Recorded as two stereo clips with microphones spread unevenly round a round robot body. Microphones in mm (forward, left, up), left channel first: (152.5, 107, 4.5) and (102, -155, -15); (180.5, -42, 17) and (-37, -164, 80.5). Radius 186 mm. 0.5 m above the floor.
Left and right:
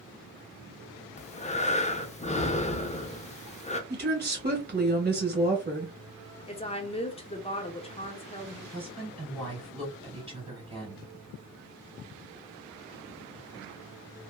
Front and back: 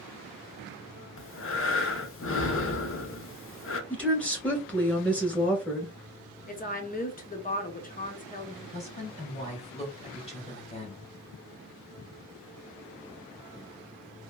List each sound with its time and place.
1.2 s breathing: 10° left, 0.8 m
3.9 s a woman speaking: 50° right, 2 m
6.5 s a woman speaking: 15° left, 1.0 m
8.7 s a woman speaking: 30° right, 2.5 m